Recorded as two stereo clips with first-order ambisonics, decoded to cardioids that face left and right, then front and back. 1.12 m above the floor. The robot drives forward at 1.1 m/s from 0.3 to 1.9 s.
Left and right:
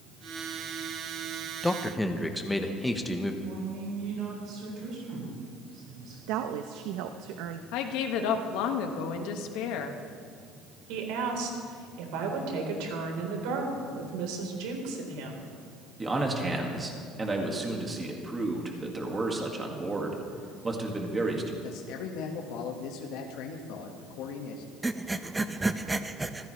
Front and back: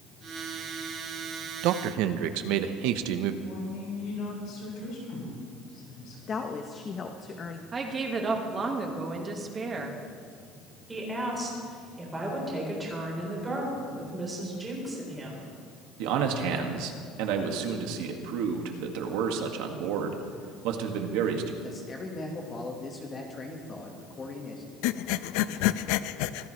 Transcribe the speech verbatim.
Doctor Hendricks made a hasty move. Doubtless she helped to earn. I gave it up long ago in despair. He asked if I would take a turn in the garden with Missus Jukes and him. The honest hands, and I was soon to see it proved that there were such on board, must have been very stupid. Every man will follow this or that train of thought, according as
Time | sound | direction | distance
1.6 | a man speaking | 170° left | 0.8 m
3.4 | a woman speaking | 40° right | 7 m
6.3 | a woman speaking | 65° right | 0.8 m
7.7 | a woman speaking | 110° left | 1.7 m
10.9 | a woman speaking | 100° right | 4 m
16.0 | a man speaking | 165° right | 2.0 m
21.6 | a man speaking | 70° left | 1.7 m
24.8 | breathing | 5° right | 0.5 m